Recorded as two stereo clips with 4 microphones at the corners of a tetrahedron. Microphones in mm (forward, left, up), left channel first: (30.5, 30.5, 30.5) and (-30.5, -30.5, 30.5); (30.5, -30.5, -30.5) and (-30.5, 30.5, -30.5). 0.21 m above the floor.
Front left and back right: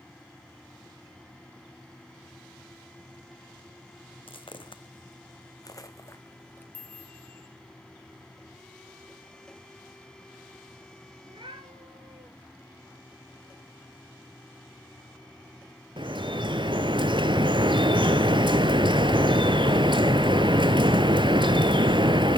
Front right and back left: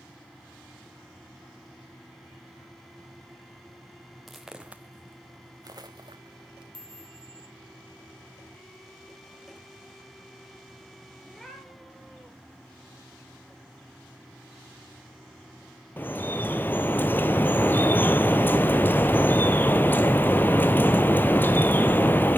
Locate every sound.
4.3 s footsteps: 45° left, 0.9 m; by 6.6 s 110° left, 1.3 m
6.7 s a chime: 115° left, 1.5 m
11.2 s a cat meowing: 135° right, 2.5 m
16.0 s dripping: 115° right, 0.9 m